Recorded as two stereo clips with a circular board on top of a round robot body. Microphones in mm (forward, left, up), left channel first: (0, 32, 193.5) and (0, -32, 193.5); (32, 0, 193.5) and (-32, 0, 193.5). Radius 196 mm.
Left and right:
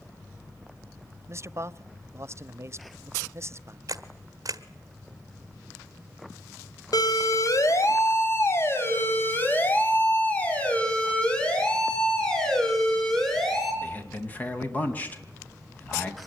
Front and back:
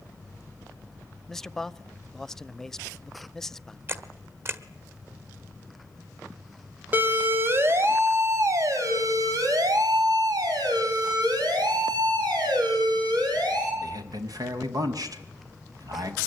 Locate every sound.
1.3 s a man speaking: 80° right, 1.0 m
3.9 s a camera shutter: 125° right, 1.4 m
6.9 s a siren: 115° left, 3 m; by 13.7 s 175° left, 7.5 m
13.8 s a man speaking: 155° left, 4 m